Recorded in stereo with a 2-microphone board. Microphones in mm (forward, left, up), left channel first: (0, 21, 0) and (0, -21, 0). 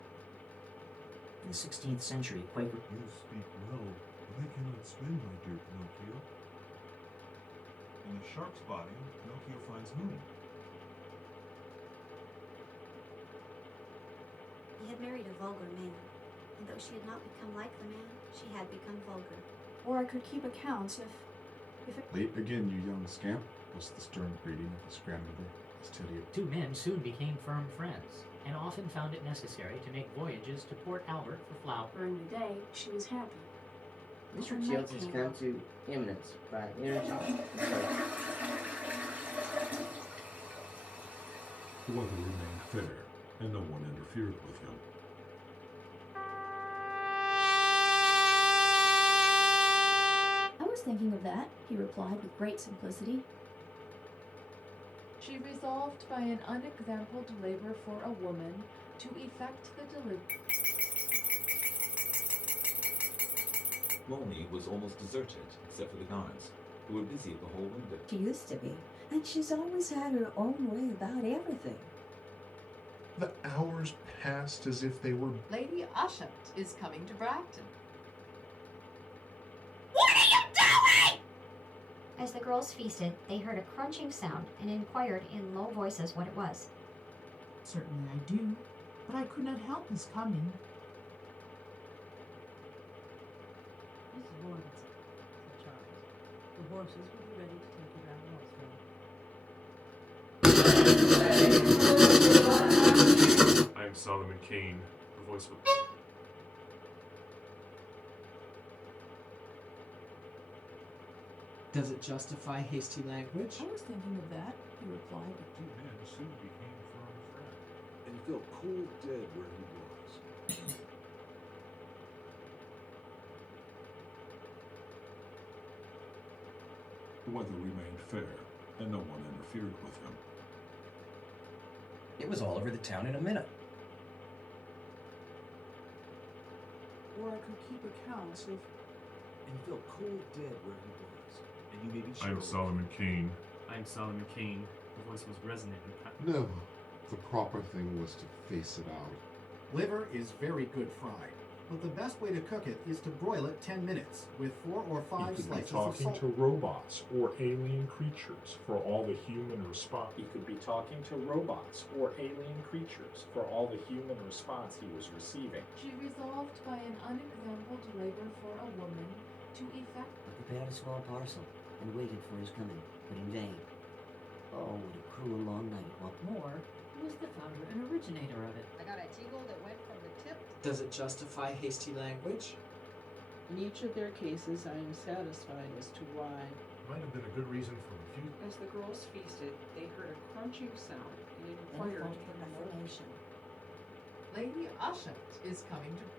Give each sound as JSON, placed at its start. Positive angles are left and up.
{"t": 1.4, "sound": "a man speaking", "side_deg": -20, "distance_m": 1.4}
{"t": 2.9, "sound": "a man speaking", "side_deg": -10, "distance_m": 2.5}
{"t": 8.0, "sound": "a man speaking", "side_deg": 20, "distance_m": 1.9}
{"t": 14.8, "sound": "a woman speaking", "side_deg": 0, "distance_m": 2.5}
{"t": 19.8, "sound": "a woman speaking", "side_deg": -10, "distance_m": 1.2}
{"t": 22.1, "sound": "a man speaking", "side_deg": -25, "distance_m": 1.7}
{"t": 26.3, "sound": "a man speaking", "side_deg": -25, "distance_m": 1.8}
{"t": 31.9, "sound": "a woman speaking", "side_deg": 0, "distance_m": 2.0}
{"t": 34.3, "sound": "a man speaking", "side_deg": 35, "distance_m": 1.7}
{"t": 36.9, "sound": "a toilet flushing", "side_deg": -35, "distance_m": 1.7}
{"t": 41.9, "sound": "a man speaking", "side_deg": -25, "distance_m": 2.0}
{"t": 46.1, "sound": "a trumpet", "side_deg": -15, "distance_m": 0.6}
{"t": 50.6, "sound": "a woman speaking", "side_deg": 0, "distance_m": 1.4}
{"t": 55.2, "sound": "a woman speaking", "side_deg": 25, "distance_m": 1.2}
{"t": 60.3, "sound": "cutlery clinking", "side_deg": -30, "distance_m": 0.7}
{"t": 64.1, "sound": "a man speaking", "side_deg": 35, "distance_m": 1.4}
{"t": 68.1, "sound": "a woman speaking", "side_deg": 5, "distance_m": 1.6}
{"t": 73.2, "sound": "a man speaking", "side_deg": 5, "distance_m": 1.0}
{"t": 75.5, "sound": "a woman speaking", "side_deg": -20, "distance_m": 1.3}
{"t": 79.9, "sound": "a shout", "side_deg": -20, "distance_m": 1.3}
{"t": 82.2, "sound": "a woman speaking", "side_deg": -15, "distance_m": 1.8}
{"t": 87.7, "sound": "a woman speaking", "side_deg": -10, "distance_m": 1.8}
{"t": 94.1, "sound": "a woman speaking", "side_deg": -15, "distance_m": 2.5}
{"t": 100.4, "sound": "writing", "side_deg": -10, "distance_m": 0.9}
{"t": 103.8, "sound": "a man speaking", "side_deg": -25, "distance_m": 2.0}
{"t": 105.7, "sound": "a violin", "side_deg": -35, "distance_m": 0.8}
{"t": 111.7, "sound": "a woman speaking", "side_deg": -30, "distance_m": 2.5}
{"t": 113.6, "sound": "a woman speaking", "side_deg": 10, "distance_m": 1.2}
{"t": 115.5, "sound": "a man speaking", "side_deg": 10, "distance_m": 2.5}
{"t": 118.0, "sound": "a man speaking", "side_deg": -10, "distance_m": 1.8}
{"t": 120.5, "sound": "a clunk", "side_deg": 45, "distance_m": 1.1}
{"t": 127.3, "sound": "a man speaking", "side_deg": 0, "distance_m": 1.5}
{"t": 132.2, "sound": "a man speaking", "side_deg": 15, "distance_m": 1.2}
{"t": 137.1, "sound": "a woman speaking", "side_deg": -5, "distance_m": 1.7}
{"t": 139.5, "sound": "a man speaking", "side_deg": 5, "distance_m": 1.6}
{"t": 142.2, "sound": "a man speaking", "side_deg": 35, "distance_m": 2.0}
{"t": 143.7, "sound": "a man speaking", "side_deg": 5, "distance_m": 2.5}
{"t": 146.2, "sound": "a man speaking", "side_deg": -25, "distance_m": 1.5}
{"t": 149.7, "sound": "a man speaking", "side_deg": -20, "distance_m": 1.8}
{"t": 155.2, "sound": "a man speaking", "side_deg": -35, "distance_m": 1.7}
{"t": 160.2, "sound": "a man speaking", "side_deg": 35, "distance_m": 1.3}
{"t": 165.8, "sound": "a woman speaking", "side_deg": 25, "distance_m": 1.4}
{"t": 170.3, "sound": "a man speaking", "side_deg": 30, "distance_m": 1.1}
{"t": 176.2, "sound": "a woman speaking", "side_deg": 15, "distance_m": 1.8}
{"t": 178.8, "sound": "a woman speaking", "side_deg": -15, "distance_m": 1.1}
{"t": 180.6, "sound": "a woman speaking", "side_deg": 5, "distance_m": 2.0}
{"t": 183.5, "sound": "a woman speaking", "side_deg": -20, "distance_m": 1.2}
{"t": 186.8, "sound": "a man speaking", "side_deg": -20, "distance_m": 2.5}
{"t": 188.4, "sound": "a woman speaking", "side_deg": -30, "distance_m": 1.8}
{"t": 191.7, "sound": "a woman speaking", "side_deg": 25, "distance_m": 1.4}
{"t": 194.3, "sound": "a woman speaking", "side_deg": -20, "distance_m": 1.8}